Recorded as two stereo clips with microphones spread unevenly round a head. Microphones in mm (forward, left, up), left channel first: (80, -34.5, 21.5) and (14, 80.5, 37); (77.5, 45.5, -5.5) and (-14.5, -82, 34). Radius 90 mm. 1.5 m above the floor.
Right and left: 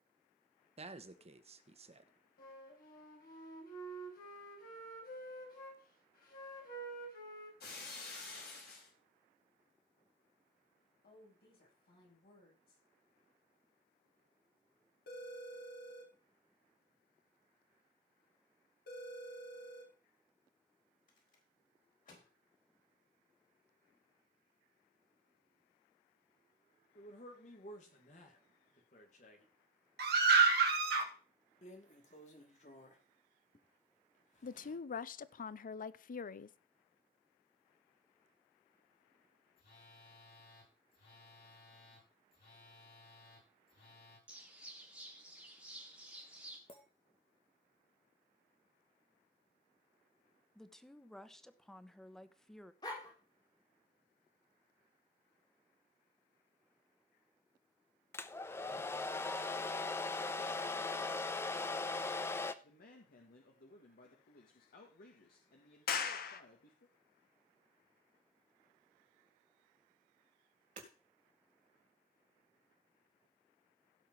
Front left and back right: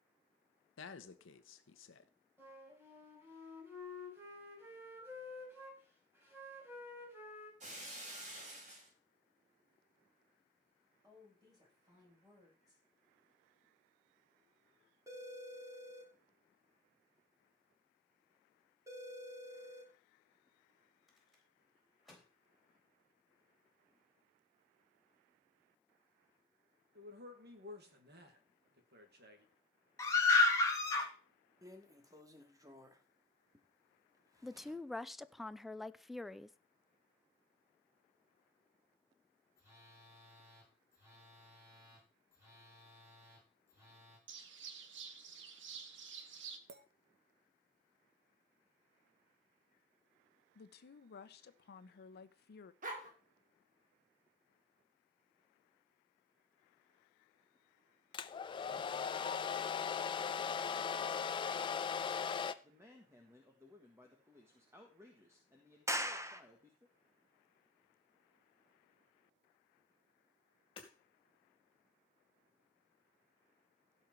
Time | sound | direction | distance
0.8 | a man speaking | 80° left | 1.1 m
2.4 | a flute | 55° right | 4.5 m
7.6 | breaking glass | 90° right | 4.5 m
11.0 | a woman speaking | 60° right | 8.5 m
15.1 | a phone ringing | 60° right | 2.5 m
21.1 | a rattle | 40° right | 4.5 m
26.9 | a man speaking | 105° right | 2.5 m
30.0 | a scream | 130° left | 2.5 m
31.6 | a drawer | 90° right | 1.2 m
34.4 | a woman speaking | 40° right | 0.6 m
39.6 | a phone buzzing | 55° right | 8.5 m
44.3 | a bird | 155° right | 1.1 m
46.7 | a clink | 125° right | 1.3 m
50.5 | a woman speaking | 30° left | 1.0 m
52.8 | a dog barking | 130° right | 1.6 m
58.1 | a hair dryer | straight ahead | 0.5 m
62.6 | a man speaking | 55° right | 1.7 m
65.9 | a clap | 55° right | 1.1 m
70.8 | hammering | 125° left | 2 m